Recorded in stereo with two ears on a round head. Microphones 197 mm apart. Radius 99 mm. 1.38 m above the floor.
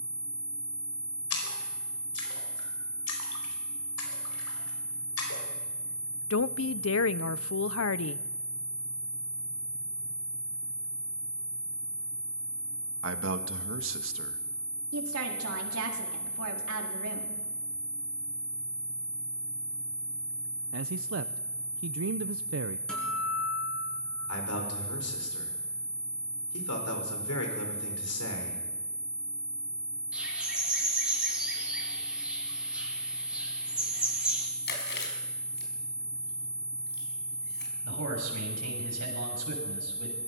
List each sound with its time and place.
1.3 s a splash: 80° left, 4.5 m
6.3 s a woman speaking: 70° left (ahead or behind), 0.7 m
13.0 s a man speaking: 65° right (ahead or behind), 1.6 m
14.9 s a woman speaking: 80° right, 3.5 m
20.7 s a man speaking: 65° right (ahead or behind), 0.6 m
22.9 s a guitar: 5° left (ahead or behind), 8 m
24.3 s a man speaking: 85° left, 5.5 m
30.1 s a bird: 5° right (ahead or behind), 8 m
34.7 s chewing: 55° left (ahead or behind), 4.5 m
37.8 s a man speaking: 80° right, 7 m